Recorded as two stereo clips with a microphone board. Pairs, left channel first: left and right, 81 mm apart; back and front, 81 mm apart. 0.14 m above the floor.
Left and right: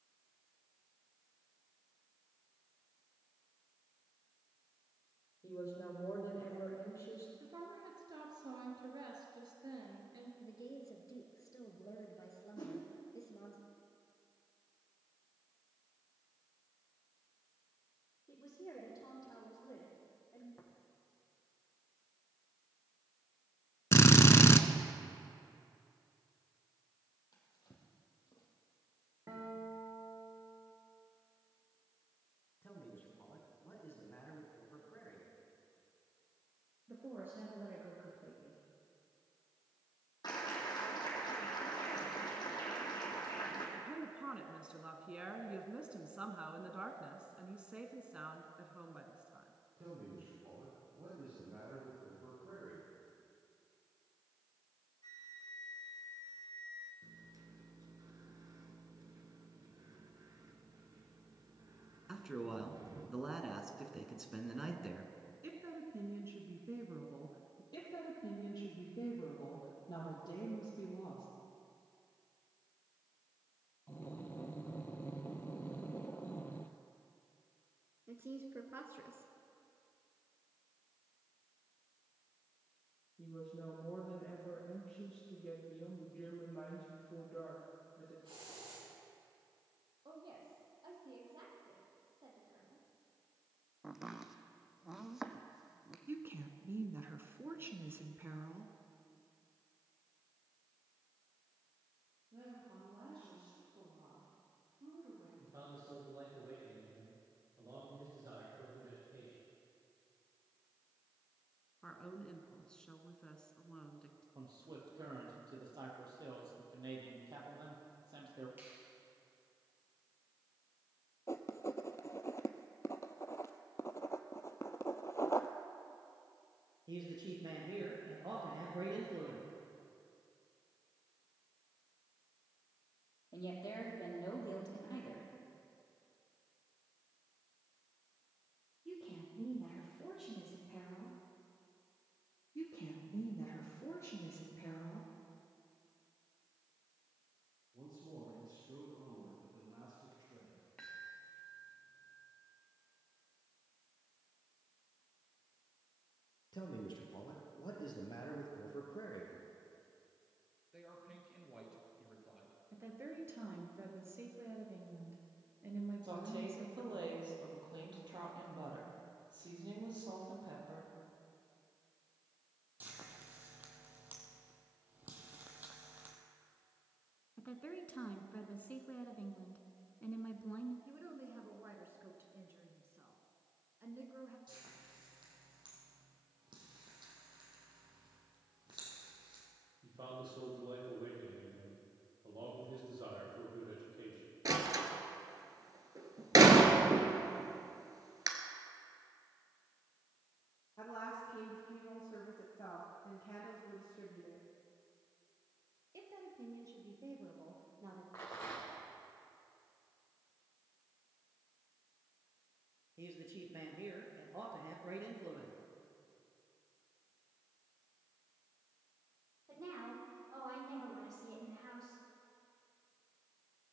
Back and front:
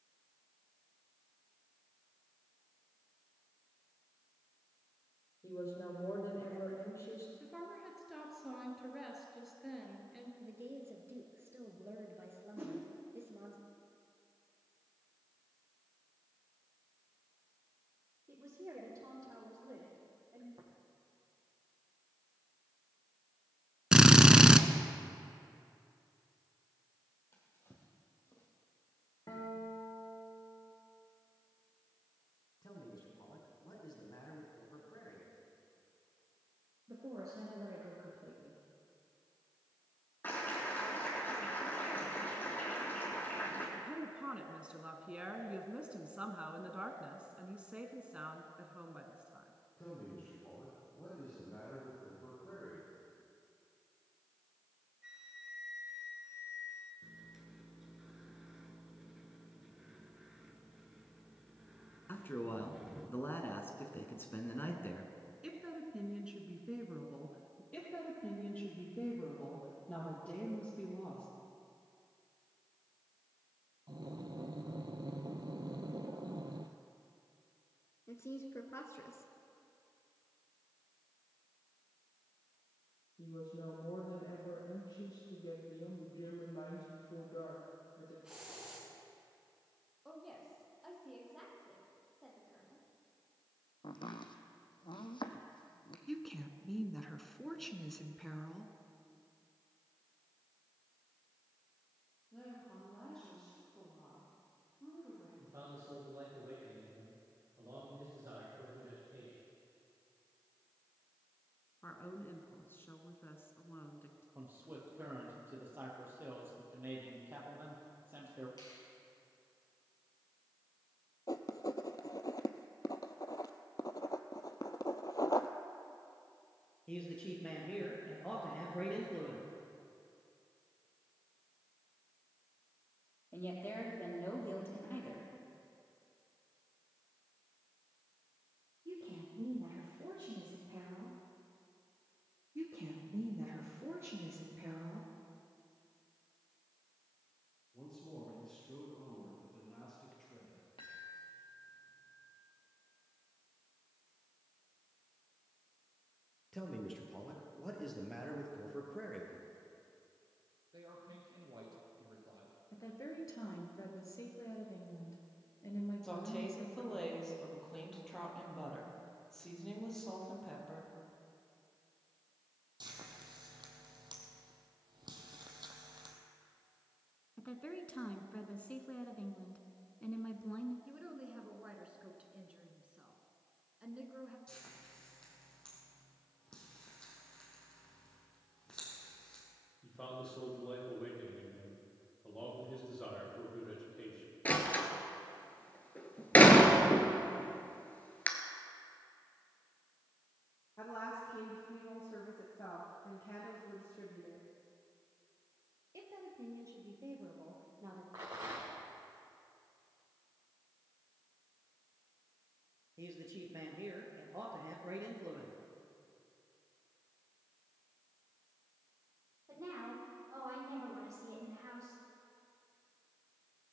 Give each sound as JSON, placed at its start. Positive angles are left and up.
{"t": 5.4, "sound": "a woman speaking", "azimuth_deg": 135, "distance_m": 4.5}
{"t": 7.4, "sound": "a woman speaking", "azimuth_deg": -90, "distance_m": 2.0}
{"t": 10.4, "sound": "a woman speaking", "azimuth_deg": 55, "distance_m": 2.5}
{"t": 12.6, "sound": "a whoosh", "azimuth_deg": 60, "distance_m": 4.0}
{"t": 18.3, "sound": "a woman speaking", "azimuth_deg": 45, "distance_m": 5.5}
{"t": 20.6, "sound": "tapping", "azimuth_deg": 20, "distance_m": 3.0}
{"t": 23.9, "sound": "a drill", "azimuth_deg": 75, "distance_m": 0.6}
{"t": 27.3, "sound": "a drawer", "azimuth_deg": 125, "distance_m": 3.0}
{"t": 29.3, "sound": "a guitar", "azimuth_deg": -135, "distance_m": 5.0}
{"t": 32.6, "sound": "a man speaking", "azimuth_deg": 150, "distance_m": 5.5}
{"t": 36.9, "sound": "a woman speaking", "azimuth_deg": -30, "distance_m": 2.5}
{"t": 40.2, "sound": "a clap", "azimuth_deg": 115, "distance_m": 3.5}
{"t": 43.8, "sound": "a woman speaking", "azimuth_deg": -45, "distance_m": 1.0}
{"t": 49.8, "sound": "a man speaking", "azimuth_deg": -120, "distance_m": 4.5}
{"t": 55.0, "sound": "a flute", "azimuth_deg": 80, "distance_m": 1.6}
{"t": 57.0, "sound": "a microwave", "azimuth_deg": -85, "distance_m": 1.4}
{"t": 62.1, "sound": "a man speaking", "azimuth_deg": -165, "distance_m": 1.4}
{"t": 65.4, "sound": "a woman speaking", "azimuth_deg": -75, "distance_m": 1.3}
{"t": 67.7, "sound": "a woman speaking", "azimuth_deg": 110, "distance_m": 3.5}
{"t": 73.9, "sound": "breathing", "azimuth_deg": 25, "distance_m": 0.8}
{"t": 78.1, "sound": "a woman speaking", "azimuth_deg": -140, "distance_m": 1.6}
{"t": 83.2, "sound": "a woman speaking", "azimuth_deg": 175, "distance_m": 7.0}
{"t": 88.2, "sound": "a hiss", "azimuth_deg": -80, "distance_m": 4.5}
{"t": 90.0, "sound": "a woman speaking", "azimuth_deg": -90, "distance_m": 4.5}
{"t": 93.8, "sound": "chopping", "azimuth_deg": -175, "distance_m": 1.1}
{"t": 96.1, "sound": "a woman speaking", "azimuth_deg": -95, "distance_m": 1.1}
{"t": 102.3, "sound": "a woman speaking", "azimuth_deg": -100, "distance_m": 4.5}
{"t": 105.4, "sound": "a man speaking", "azimuth_deg": -50, "distance_m": 6.0}
{"t": 111.8, "sound": "a woman speaking", "azimuth_deg": 160, "distance_m": 1.2}
{"t": 114.3, "sound": "a man speaking", "azimuth_deg": -65, "distance_m": 4.0}
{"t": 118.6, "sound": "a finger snap", "azimuth_deg": -150, "distance_m": 3.0}
{"t": 121.3, "sound": "writing", "azimuth_deg": 140, "distance_m": 0.7}
{"t": 126.9, "sound": "a man speaking", "azimuth_deg": -105, "distance_m": 2.5}
{"t": 133.3, "sound": "a woman speaking", "azimuth_deg": 120, "distance_m": 3.5}
{"t": 138.8, "sound": "a woman speaking", "azimuth_deg": -10, "distance_m": 3.5}
{"t": 142.6, "sound": "a woman speaking", "azimuth_deg": 50, "distance_m": 2.5}
{"t": 147.7, "sound": "a man speaking", "azimuth_deg": -100, "distance_m": 3.5}
{"t": 150.8, "sound": "a chime", "azimuth_deg": 170, "distance_m": 2.5}
{"t": 156.5, "sound": "a man speaking", "azimuth_deg": 95, "distance_m": 2.5}
{"t": 160.7, "sound": "a man speaking", "azimuth_deg": -10, "distance_m": 3.5}
{"t": 162.7, "sound": "a woman speaking", "azimuth_deg": -145, "distance_m": 2.5}
{"t": 166.0, "sound": "a woman speaking", "azimuth_deg": -95, "distance_m": 4.0}
{"t": 172.8, "sound": "frying", "azimuth_deg": -25, "distance_m": 1.6}
{"t": 177.4, "sound": "a woman speaking", "azimuth_deg": 130, "distance_m": 1.1}
{"t": 180.8, "sound": "a woman speaking", "azimuth_deg": -65, "distance_m": 1.6}
{"t": 184.5, "sound": "frying", "azimuth_deg": -100, "distance_m": 4.0}
{"t": 189.8, "sound": "a man speaking", "azimuth_deg": -100, "distance_m": 6.5}
{"t": 194.4, "sound": "a door slam", "azimuth_deg": -115, "distance_m": 1.5}
{"t": 200.8, "sound": "a woman speaking", "azimuth_deg": 140, "distance_m": 3.0}
{"t": 205.9, "sound": "a woman speaking", "azimuth_deg": -45, "distance_m": 3.0}
{"t": 208.1, "sound": "a rattle", "azimuth_deg": 35, "distance_m": 4.5}
{"t": 213.0, "sound": "a man speaking", "azimuth_deg": -45, "distance_m": 2.5}
{"t": 219.5, "sound": "a woman speaking", "azimuth_deg": -50, "distance_m": 6.0}